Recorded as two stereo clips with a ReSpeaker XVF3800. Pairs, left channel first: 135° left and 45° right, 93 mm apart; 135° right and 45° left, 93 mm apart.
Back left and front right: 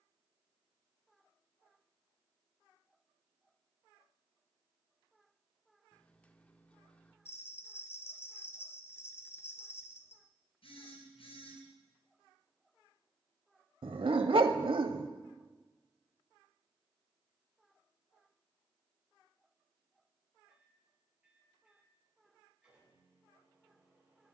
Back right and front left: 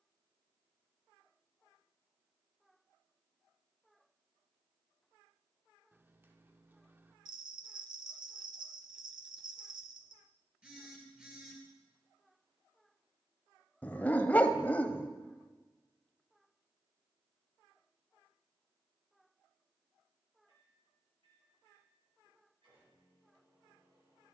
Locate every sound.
5.9 s a microwave: 75° left, 0.7 m
7.2 s a bell: 75° left, 1.0 m
10.6 s a phone buzzing: 125° left, 2.5 m
13.8 s a dog barking: 65° right, 0.6 m
20.5 s a microwave: 30° left, 6 m